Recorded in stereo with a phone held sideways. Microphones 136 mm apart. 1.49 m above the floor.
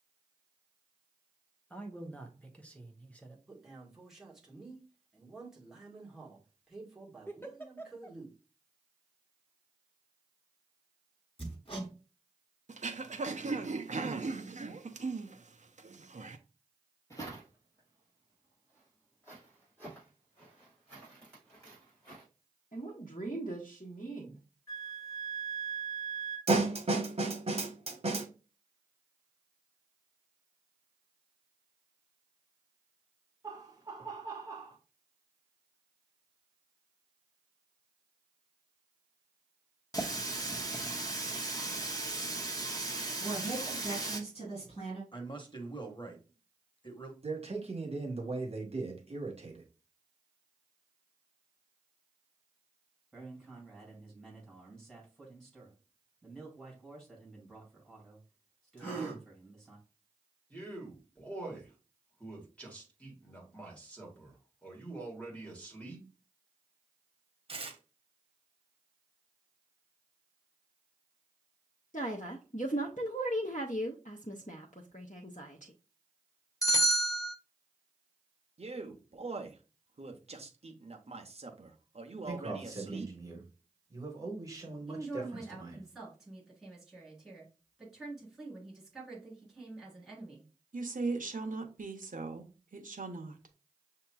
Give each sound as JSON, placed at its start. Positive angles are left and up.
{"t": 1.7, "sound": "a man speaking", "side_deg": 10, "distance_m": 0.8}
{"t": 3.5, "sound": "a man speaking", "side_deg": -5, "distance_m": 1.8}
{"t": 7.3, "sound": "a giggle", "side_deg": 15, "distance_m": 0.7}
{"t": 11.4, "sound": "hammering", "side_deg": 40, "distance_m": 1.3}
{"t": 12.7, "sound": "throat clearing", "side_deg": -60, "distance_m": 0.5}
{"t": 17.1, "sound": "footsteps", "side_deg": 25, "distance_m": 1.9}
{"t": 22.7, "sound": "a woman speaking", "side_deg": 70, "distance_m": 1.1}
{"t": 24.7, "sound": "a flute", "side_deg": 25, "distance_m": 4.0}
{"t": 26.5, "sound": "a snare drum", "side_deg": -50, "distance_m": 0.8}
{"t": 33.4, "sound": "laughter", "side_deg": -25, "distance_m": 0.7}
{"t": 39.9, "sound": "a running tap", "side_deg": 25, "distance_m": 0.8}
{"t": 43.2, "sound": "a woman speaking", "side_deg": 45, "distance_m": 3.0}
{"t": 45.1, "sound": "a man speaking", "side_deg": 35, "distance_m": 1.1}
{"t": 47.2, "sound": "a man speaking", "side_deg": -50, "distance_m": 1.3}
{"t": 53.1, "sound": "a man speaking", "side_deg": 5, "distance_m": 3.0}
{"t": 58.8, "sound": "a gasp", "side_deg": 5, "distance_m": 3.5}
{"t": 60.5, "sound": "a man speaking", "side_deg": 10, "distance_m": 2.0}
{"t": 67.5, "sound": "tearing paper", "side_deg": -45, "distance_m": 0.7}
{"t": 71.9, "sound": "a woman speaking", "side_deg": 65, "distance_m": 0.6}
{"t": 76.6, "sound": "a bell", "side_deg": 25, "distance_m": 0.8}
{"t": 78.6, "sound": "a man speaking", "side_deg": -50, "distance_m": 0.9}
{"t": 82.2, "sound": "a man speaking", "side_deg": -25, "distance_m": 1.5}
{"t": 84.9, "sound": "a woman speaking", "side_deg": 0, "distance_m": 3.5}
{"t": 90.7, "sound": "a woman speaking", "side_deg": -80, "distance_m": 0.8}